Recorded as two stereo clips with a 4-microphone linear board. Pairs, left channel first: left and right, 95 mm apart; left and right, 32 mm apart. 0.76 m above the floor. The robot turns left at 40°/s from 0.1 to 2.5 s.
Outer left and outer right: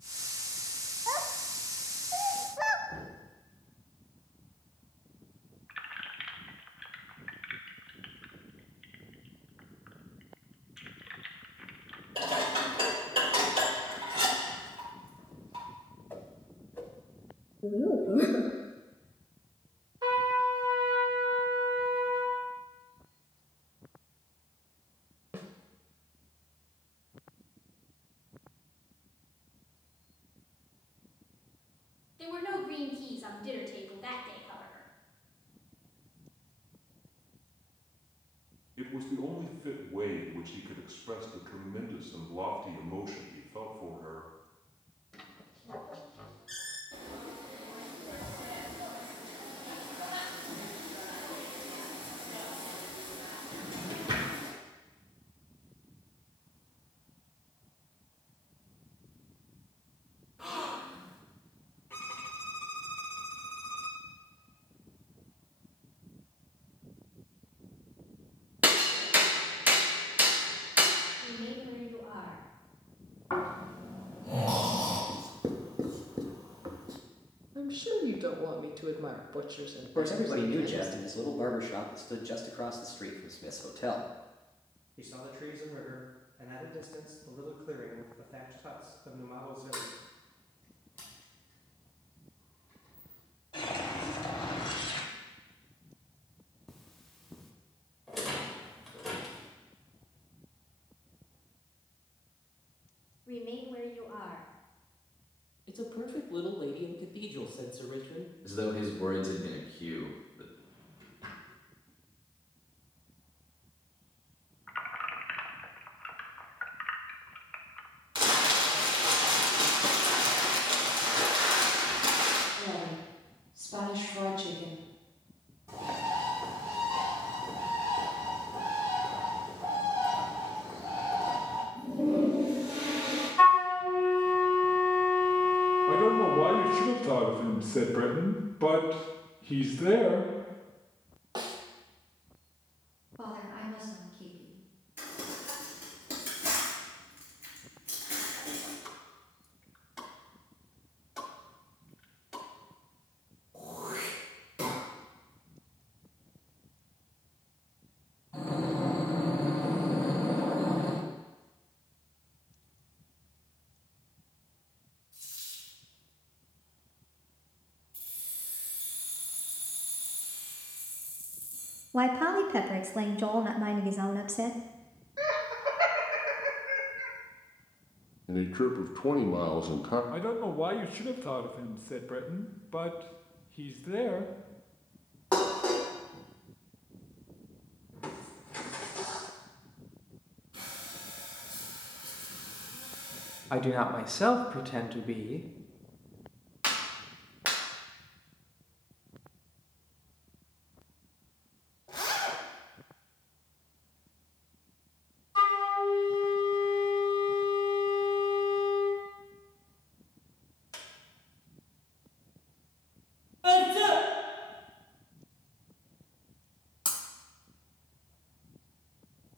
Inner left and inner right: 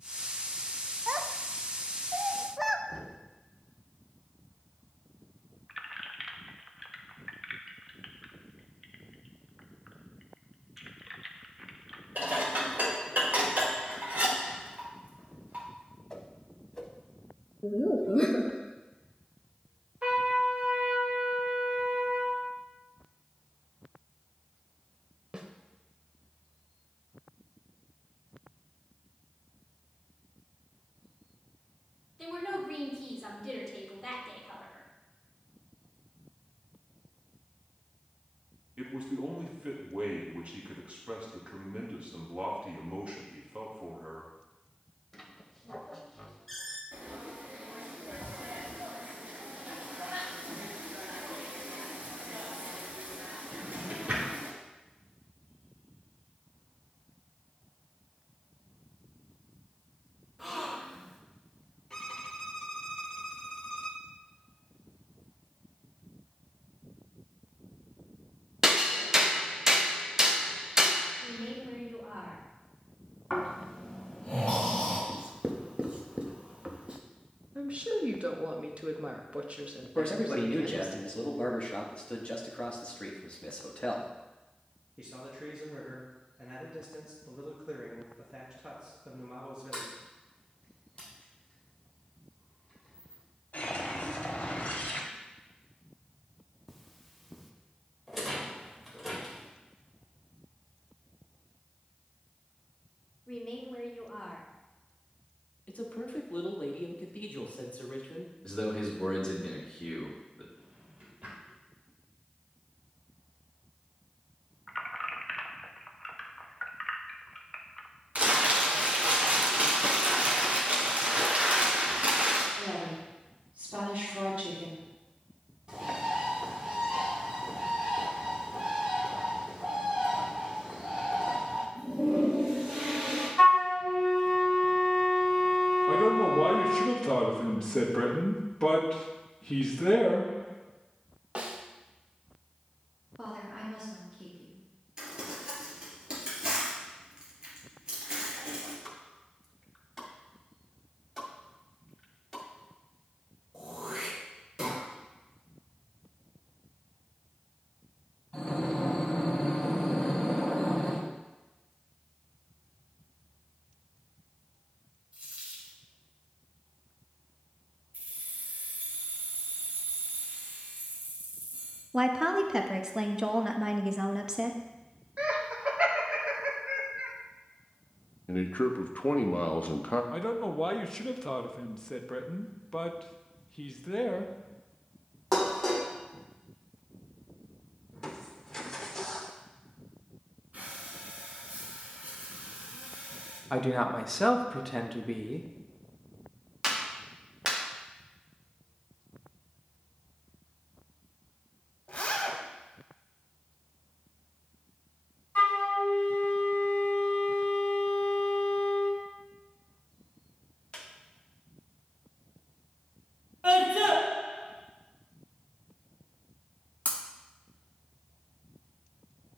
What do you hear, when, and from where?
1.1 s a child speaking: 35° right (ahead or behind), 0.5 m; by 2.8 s centre (ahead or behind), 0.5 m
2.9 s knocking: 5° right (ahead or behind), 3.5 m
5.7 s keys jangling: 5° right (ahead or behind), 0.5 m
12.2 s dishes clattering: 80° right, 2 m
16.1 s a whoosh: 20° left (ahead or behind), 0.8 m
17.6 s laughter: 20° left (ahead or behind), 0.7 m
20.0 s a trumpet: 45° right (ahead or behind), 1.2 m
25.3 s a snare drum: 25° right (ahead or behind), 0.6 m
32.2 s a woman speaking: centre (ahead or behind), 2.5 m
38.8 s a man speaking: 40° right (ahead or behind), 1.3 m
45.1 s a squeak: 5° left (ahead or behind), 0.8 m
46.9 s frying: 75° right (ahead or behind), 2 m
53.5 s a drawer: 55° right (ahead or behind), 1.2 m
60.4 s a gasp: 5° right (ahead or behind), 0.7 m
61.9 s a violin: 25° left (ahead or behind), 0.7 m
68.6 s hammering: 15° right (ahead or behind), 1.0 m
71.2 s a woman speaking: 70° right (ahead or behind), 2 m
73.3 s snoring: 40° left (ahead or behind), 2.5 m
75.1 s writing: 40° right (ahead or behind), 0.8 m
77.5 s a woman speaking: 45° right (ahead or behind), 0.8 m
80.0 s a man speaking: 40° left (ahead or behind), 1.0 m
85.0 s a man speaking: 25° right (ahead or behind), 1.2 m
89.7 s a sliding door: 25° left (ahead or behind), 3.5 m
93.5 s a whoosh: 60° left (ahead or behind), 1.1 m
96.7 s cutlery clinking: centre (ahead or behind), 0.7 m
98.1 s a rattle: centre (ahead or behind), 1.6 m
103.3 s a woman speaking: 25° left (ahead or behind), 1.3 m
105.7 s a man speaking: 55° left (ahead or behind), 1.0 m
108.4 s a man speaking: 20° left (ahead or behind), 1.8 m
110.5 s a drawer: 45° right (ahead or behind), 2 m
114.7 s keys jangling: 10° left (ahead or behind), 0.6 m
118.2 s crumpling: 60° right (ahead or behind), 1.5 m
122.5 s a woman speaking: 55° right (ahead or behind), 2.5 m
125.7 s a bird: 30° right (ahead or behind), 1.5 m
131.8 s a toilet flushing: 10° right (ahead or behind), 2.5 m
133.4 s a flute: 20° left (ahead or behind), 0.9 m
135.9 s a man speaking: 15° left (ahead or behind), 1.0 m
141.3 s a snare drum: 45° right (ahead or behind), 0.7 m
143.2 s a woman speaking: 20° right (ahead or behind), 1.3 m
145.0 s crumpling: 20° right (ahead or behind), 2.5 m
148.8 s a pop: centre (ahead or behind), 1.8 m
153.5 s throat clearing: 15° right (ahead or behind), 2.5 m
158.3 s breathing: 30° left (ahead or behind), 1.6 m
165.1 s a dropped coin: 45° right (ahead or behind), 1.7 m
167.9 s keys jangling: 70° right (ahead or behind), 1.2 m
171.9 s a woman speaking: 25° right (ahead or behind), 0.5 m
175.2 s laughter: 45° right (ahead or behind), 1.0 m
178.3 s a man speaking: 50° left (ahead or behind), 0.6 m
180.1 s a man speaking: 20° left (ahead or behind), 0.5 m
185.3 s dishes clattering: 15° left (ahead or behind), 1.3 m
187.9 s crushing: 15° left (ahead or behind), 0.8 m
190.5 s breathing: 65° right (ahead or behind), 2.5 m
193.5 s a man speaking: 5° left (ahead or behind), 0.5 m
196.6 s a clap: 20° right (ahead or behind), 1.2 m
201.9 s a zipper: 45° left (ahead or behind), 1.0 m
205.3 s a flute: 50° left (ahead or behind), 0.8 m
210.7 s a squeak: 35° left (ahead or behind), 1.1 m
213.4 s a scream: 55° right (ahead or behind), 1.4 m
216.8 s breaking glass: 60° left (ahead or behind), 0.7 m